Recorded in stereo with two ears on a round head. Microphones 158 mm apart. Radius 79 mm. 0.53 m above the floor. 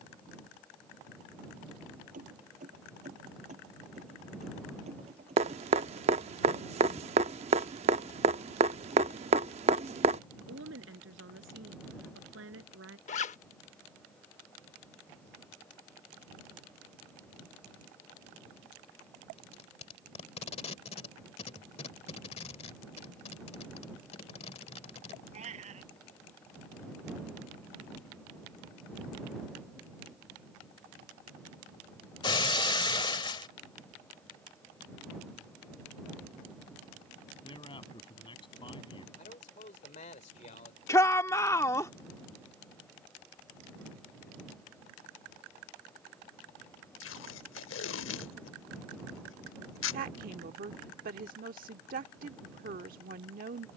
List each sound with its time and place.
2.1 s keys jangling: 45° right (ahead or behind); by 6.4 s 35° right (ahead or behind)
5.4 s dripping: 35° right (ahead or behind)
10.5 s a woman speaking: 85° right
13.1 s a zipper: 40° left (ahead or behind)
19.4 s tape being pulled: 35° left (ahead or behind)
25.3 s a cat meowing: 40° right (ahead or behind)
32.2 s breaking glass: 25° left (ahead or behind)
37.4 s a man speaking: 30° left (ahead or behind)
39.2 s a man speaking: 40° left (ahead or behind)
40.9 s a shout: 15° left (ahead or behind)
47.0 s tape being pulled: 85° left
49.9 s a woman speaking: 50° right (ahead or behind)